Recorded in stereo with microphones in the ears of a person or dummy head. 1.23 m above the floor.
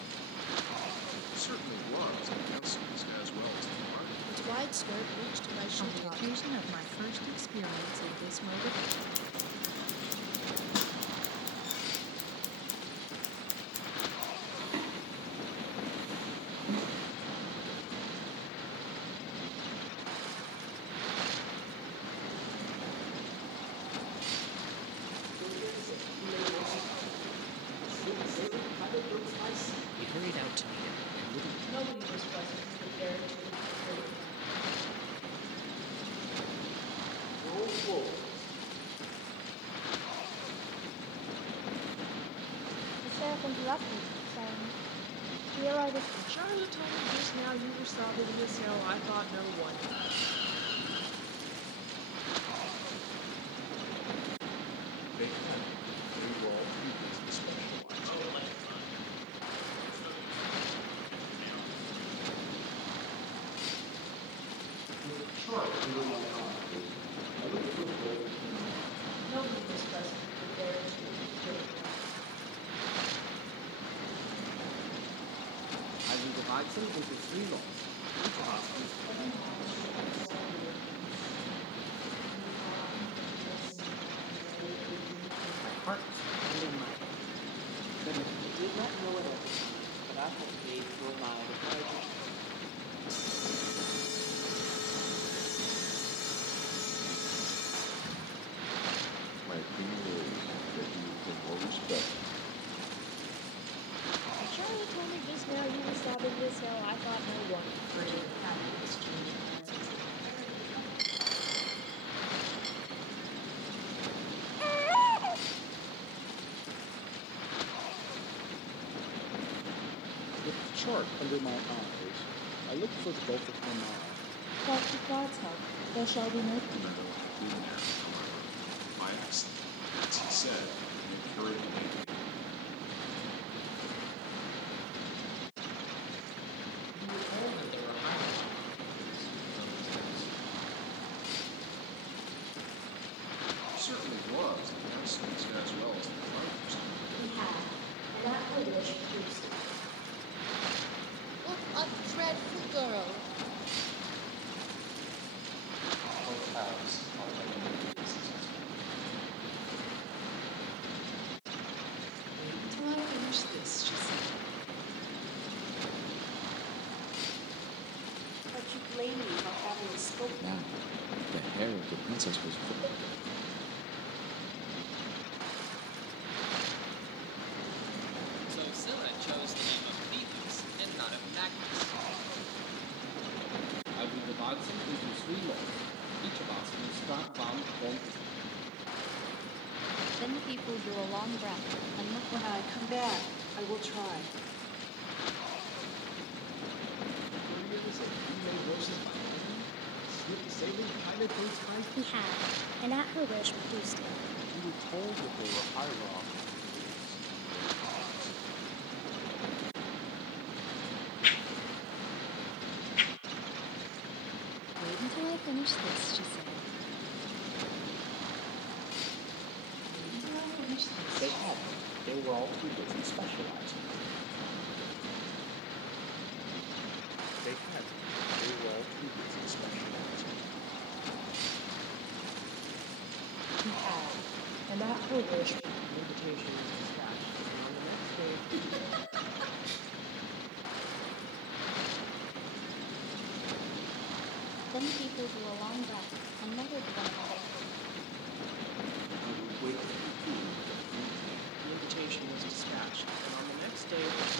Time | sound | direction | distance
1.3 | a man speaking | 75° left (ahead or behind) | 1.3 m
4.3 | a woman speaking | 20° right (ahead or behind) | 0.8 m
5.8 | a woman speaking | 65° right (ahead or behind) | 1.4 m
8.9 | scissors | 70° left (ahead or behind) | 0.7 m
14.6 | footsteps | 30° right (ahead or behind) | 5 m
25.4 | a man speaking | 55° right (ahead or behind) | 3.5 m
30.0 | a man speaking | 40° right (ahead or behind) | 0.9 m
31.7 | a woman speaking | 5° left (ahead or behind) | 7 m
37.3 | a man speaking | 30° left (ahead or behind) | 4.5 m
43.0 | a woman speaking | 10° right (ahead or behind) | 0.8 m
46.2 | a woman speaking | 65° right (ahead or behind) | 0.9 m
49.9 | a bird | 70° left (ahead or behind) | 7.5 m
55.2 | a man speaking | 75° left (ahead or behind) | 2.5 m
58.0 | a man speaking | 85° left | 6 m
65.0 | a man speaking | 5° right (ahead or behind) | 10 m
69.3 | a woman speaking | 10° right (ahead or behind) | 8.5 m
76.1 | a man speaking | 65° right (ahead or behind) | 1.4 m
79.0 | a woman speaking | 30° left (ahead or behind) | 9.5 m
85.6 | a man speaking | 10° left (ahead or behind) | 2.5 m
88.4 | a woman speaking | 40° right (ahead or behind) | 3 m
93.1 | an alarm | 85° left | 6 m
98.0 | a thud | 75° left (ahead or behind) | 3.5 m
99.5 | a man speaking | 20° left (ahead or behind) | 2.0 m
102.2 | a thud | 60° right (ahead or behind) | 2 m
104.4 | a woman speaking | 35° left (ahead or behind) | 0.8 m
107.9 | a woman speaking | 75° right (ahead or behind) | 7.5 m
111.0 | a dropped coin | 5° left (ahead or behind) | 1.7 m
114.6 | a baby crying | 10° left (ahead or behind) | 0.6 m
120.4 | a man speaking | 30° left (ahead or behind) | 0.6 m
124.7 | a woman speaking | 20° left (ahead or behind) | 1.6 m
126.7 | a man speaking | 80° left | 2.5 m
136.9 | a man speaking | 55° left (ahead or behind) | 5.5 m
143.7 | a man speaking | 65° right (ahead or behind) | 2.5 m
147.2 | a woman speaking | 75° right (ahead or behind) | 5 m
151.4 | a woman speaking | 20° right (ahead or behind) | 1.5 m
156.3 | a man speaking | 5° right (ahead or behind) | 5.5 m
162.4 | a woman speaking | 60° right (ahead or behind) | 4.5 m
168.5 | a woman speaking | 10° right (ahead or behind) | 3 m
170.4 | a man speaking | 25° right (ahead or behind) | 1.3 m
172.8 | a cowbell | 25° right (ahead or behind) | 0.9 m
178.5 | a man speaking | 75° right (ahead or behind) | 2.5 m
183.9 | a man speaking | 25° right (ahead or behind) | 1.8 m
190.2 | a woman speaking | 5° left (ahead or behind) | 0.9 m
192.3 | a woman speaking | 5° right (ahead or behind) | 4 m
197.5 | a man speaking | 70° left (ahead or behind) | 1.3 m
202.0 | a woman speaking | 35° right (ahead or behind) | 0.6 m
204.5 | a man speaking | 20° left (ahead or behind) | 1.1 m
211.2 | a whoosh | 40° left (ahead or behind) | 1.0 m
214.8 | a woman speaking | 25° left (ahead or behind) | 0.8 m
219.9 | a woman speaking | 50° right (ahead or behind) | 7 m
221.2 | a man speaking | 30° right (ahead or behind) | 1.8 m
227.4 | a man speaking | 40° left (ahead or behind) | 0.7 m
233.6 | a woman speaking | 20° right (ahead or behind) | 2.5 m
235.9 | a woman speaking | 80° right | 1.2 m
238.5 | a giggle | 65° right (ahead or behind) | 2.5 m
244.7 | a woman speaking | 25° left (ahead or behind) | 2 m
249.2 | a man speaking | 35° right (ahead or behind) | 3.5 m
251.6 | a woman speaking | 85° right | 2 m